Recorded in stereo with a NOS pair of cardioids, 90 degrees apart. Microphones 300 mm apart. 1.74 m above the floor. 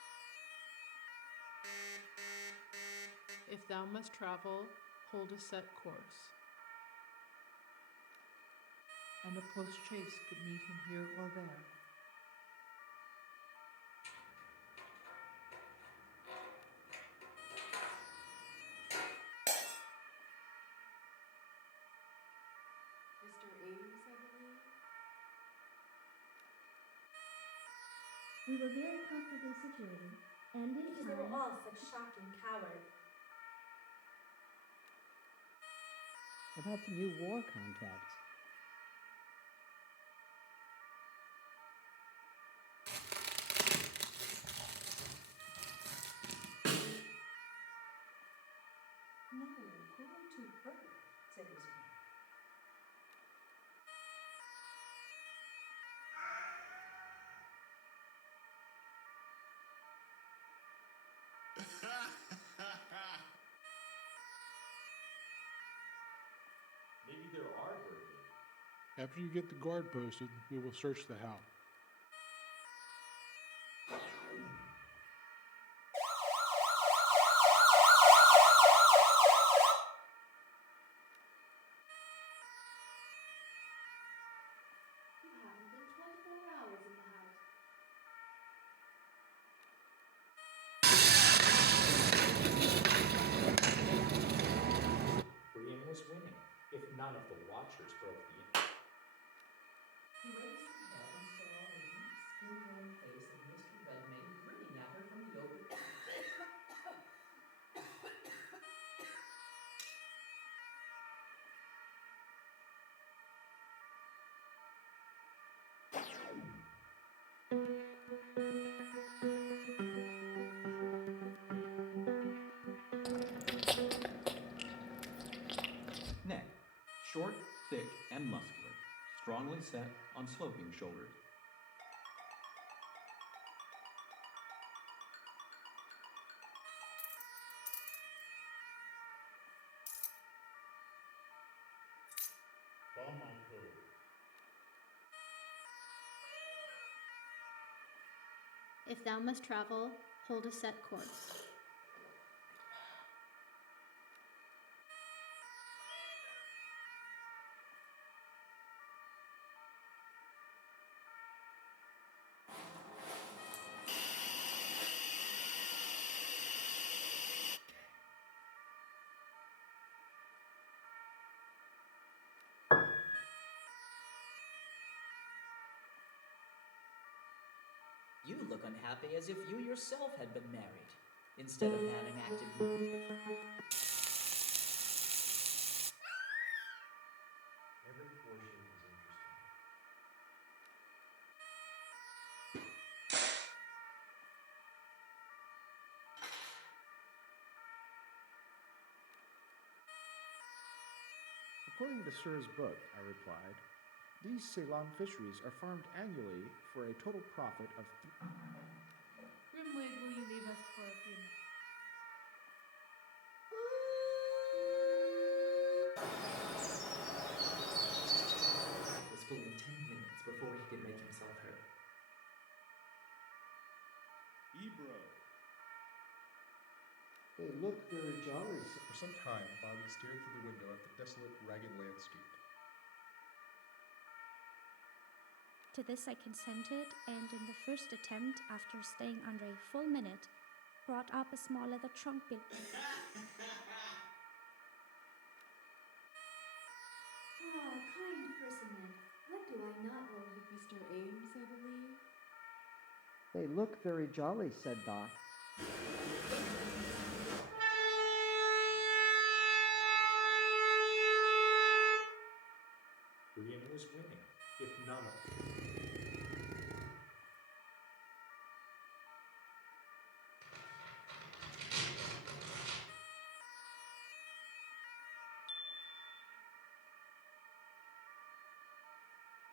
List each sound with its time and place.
1.6 s an alarm clock: 50° right, 3 m
3.5 s a woman speaking: 65° left, 0.9 m
9.2 s a woman speaking: 60° right, 1.8 m
14.0 s scissors: 20° left, 6 m
19.5 s breaking glass: 25° right, 5.5 m
23.2 s a woman speaking: straight ahead, 5 m
28.5 s a woman speaking: 45° right, 2 m
30.9 s a woman speaking: 10° left, 9 m
36.6 s a man speaking: straight ahead, 0.7 m
42.9 s a crack: 35° right, 2 m
46.6 s a snare drum: 55° right, 3 m
49.3 s a woman speaking: 5° right, 10 m
56.1 s a cat meowing: 40° left, 7.5 m
61.6 s laughter: 55° right, 1.3 m
67.0 s a man speaking: 55° right, 5.5 m
69.0 s a man speaking: straight ahead, 0.6 m
73.9 s a whoosh: straight ahead, 6.5 m
75.9 s a siren: 10° right, 9 m
85.2 s a woman speaking: 30° right, 4.5 m
90.8 s sawing: 35° right, 0.5 m
95.5 s a man speaking: 10° left, 7 m
98.5 s a clap: 55° right, 1.0 m
100.2 s a woman speaking: 55° right, 7.5 m
105.7 s a cough: straight ahead, 8 m
109.8 s cutlery clinking: 40° right, 6.5 m
115.9 s a whoosh: 25° left, 0.7 m
117.5 s a piano: 50° right, 0.8 m
123.0 s chewing: straight ahead, 2.0 m
126.2 s a man speaking: 5° right, 3 m
131.8 s a ringtone: 20° right, 8.5 m
137.0 s keys jangling: 35° left, 2.0 m
142.9 s a man speaking: 5° left, 9.5 m
146.2 s a cat meowing: 50° right, 5.5 m
148.9 s a woman speaking: 40° left, 1.3 m
151.0 s a gasp: 10° left, 9 m
155.8 s a cat meowing: 20° left, 3 m
162.5 s footsteps: 10° right, 7.5 m
163.9 s a hiss: 25° left, 0.6 m
167.7 s whispering: 40° right, 3 m
172.7 s a piano: 20° left, 0.9 m
178.2 s a man speaking: 30° left, 3 m
181.6 s a piano: 20° right, 0.7 m
183.7 s frying: 20° right, 0.5 m
186.0 s a baby crying: 40° left, 4.5 m
187.8 s a man speaking: 45° right, 7.5 m
192.5 s a crack: 35° right, 0.8 m
196.2 s cutlery clinking: 15° right, 7 m
201.7 s a man speaking: 40° right, 1.0 m
208.2 s a running tap: 10° right, 6 m
209.5 s a woman speaking: 70° right, 2.5 m
213.5 s a scream: 15° right, 6 m
216.0 s a bird: straight ahead, 9.5 m
219.1 s a man speaking: 35° right, 4 m
224.5 s a man speaking: 25° right, 2.5 m
227.4 s a man speaking: 20° left, 2.5 m
228.9 s a man speaking: 45° left, 2 m
235.7 s a woman speaking: 50° right, 0.7 m
242.5 s laughter: 45° right, 5.5 m
247.4 s a woman speaking: 30° right, 5.5 m
250.5 s a woman speaking: 50° left, 4 m
253.3 s a man speaking: 5° left, 0.7 m
255.6 s breathing: 5° right, 8 m
257.5 s a siren: 70° right, 4.5 m
263.4 s a man speaking: 45° left, 5 m
265.2 s a drill: 30° right, 3 m
270.4 s tearing paper: 70° right, 8 m
275.5 s a chime: 60° left, 1.7 m